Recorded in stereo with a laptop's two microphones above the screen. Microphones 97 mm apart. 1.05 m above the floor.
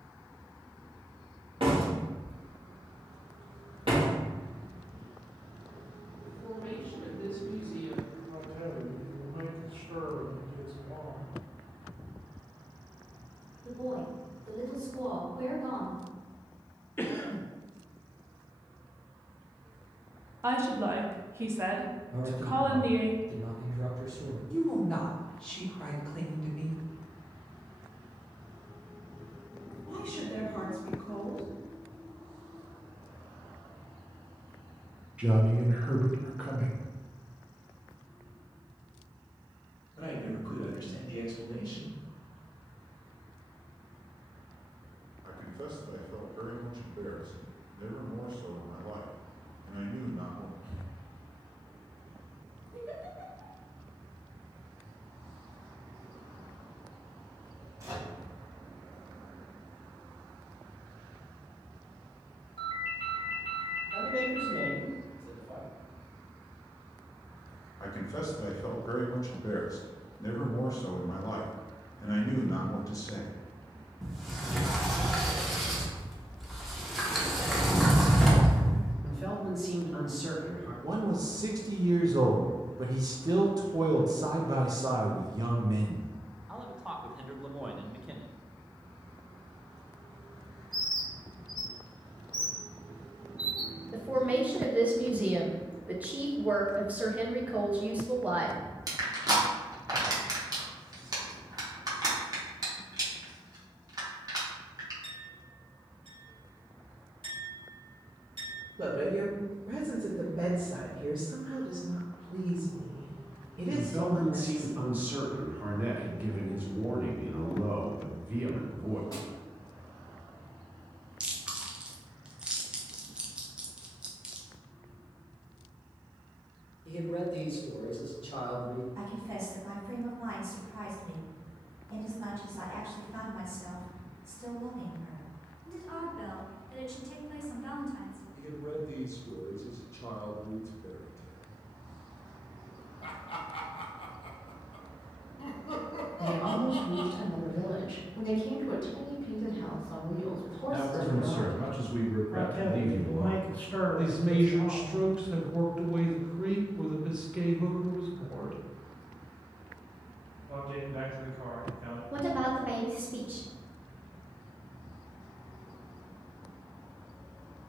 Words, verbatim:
Formation of this museum, I'll tell you, will make it stir when it gets warm. The boy, the little squaw, where gone? I should like, he said, Nora to call in the... Did not interrupt her story. You will not, she cried, clinging to me. Why should their hearts be cold? Johnny and Herbert are coming. But I never could understand the explanation. I confess that I felt very much embarrassed, never more so in my life, and I knew not what. The baker's name, said the father. I confess that I felt very much embarrassed, never more so in my life, and I knew not what to say. And Feldman seemed uncertain. One was sixty years old, but he still toiled side by side with young men. I'll have a talk with Hendrik Lemoyne and McKinnon. The formation of this museum, the chief work of Sir Henry Cole's useful life, Look, your presence at the bedside here somehow does not please me. It is Feldman seemed uncertain. Harnett had given his warning in a low but vehement voice. He had read these stories as a child. I confess that my frame of mind surprised me, inasmuch as I actually found myself still loving her. Isn't it odd, Belle, that it should take place on Valentine's Day? He had read these stories as a child reads a fairy tale. They almost reached another village when they came to a tiny painted house on wheels with horses. Now, Reverend Sir, much as we regret to leave you alone, these measured strokes have worked away the creek where the Biscay hooker was moored. Walked in back to the car. What about the baby's speech?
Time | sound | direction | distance
1.6 | a door slam | 65° right (ahead or behind) | 1.1 m
6.2 | a woman speaking | 15° left (ahead or behind) | 0.8 m
8.3 | a man speaking | 70° right (ahead or behind) | 0.7 m
13.6 | a woman speaking | 35° right (ahead or behind) | 2.0 m
17.0 | a cough | 25° left (ahead or behind) | 0.6 m
20.4 | a woman speaking | 25° right (ahead or behind) | 0.5 m
22.1 | a man speaking | 40° right (ahead or behind) | 0.5 m
24.5 | a woman speaking | 5° left (ahead or behind) | 1.3 m
29.9 | a woman speaking | 15° left (ahead or behind) | 1.1 m
35.2 | a man speaking | 15° right (ahead or behind) | 0.6 m
40.0 | a man speaking | 45° left (ahead or behind) | 1.0 m
45.2 | a man speaking | 55° right (ahead or behind) | 1.0 m
50.6 | breathing | 15° right (ahead or behind) | 0.8 m
52.7 | a giggle | 15° right (ahead or behind) | 0.8 m
57.8 | a microwave | 30° right (ahead or behind) | 1.0 m
62.6 | a ringtone | 65° left (ahead or behind) | 1.3 m
63.9 | a man speaking | 25° left (ahead or behind) | 1.2 m
67.8 | a man speaking | 35° left (ahead or behind) | 0.8 m
74.0 | a sliding door | centre (ahead or behind) | 0.6 m
79.0 | a man speaking | centre (ahead or behind) | 1.4 m
80.8 | a man speaking | 40° right (ahead or behind) | 0.5 m
86.5 | a man speaking | 10° right (ahead or behind) | 0.6 m
90.7 | a bird | 50° left (ahead or behind) | 1.5 m
93.9 | a woman speaking | 15° right (ahead or behind) | 0.8 m
98.9 | crushing | 40° right (ahead or behind) | 1.0 m
105.0 | a clink | 60° right (ahead or behind) | 1.3 m
108.8 | a woman speaking | 55° right (ahead or behind) | 1.0 m
113.7 | a man speaking | 20° right (ahead or behind) | 0.9 m
119.1 | a snare drum | 40° left (ahead or behind) | 1.0 m
121.2 | chewing | 10° right (ahead or behind) | 0.5 m
126.8 | a man speaking | 65° left (ahead or behind) | 0.8 m
128.9 | a woman speaking | 30° right (ahead or behind) | 1.0 m
135.7 | a woman speaking | 5° left (ahead or behind) | 0.8 m
138.3 | a man speaking | 25° left (ahead or behind) | 0.8 m
143.0 | laughter | 65° left (ahead or behind) | 0.7 m
146.2 | a woman speaking | 50° left (ahead or behind) | 1.8 m
150.7 | a man speaking | 5° left (ahead or behind) | 1.7 m
152.3 | a man speaking | 15° left (ahead or behind) | 0.9 m
154.0 | a man speaking | 10° right (ahead or behind) | 0.7 m
160.5 | a man speaking | 70° right (ahead or behind) | 1.0 m
162.1 | a woman speaking | 20° right (ahead or behind) | 0.5 m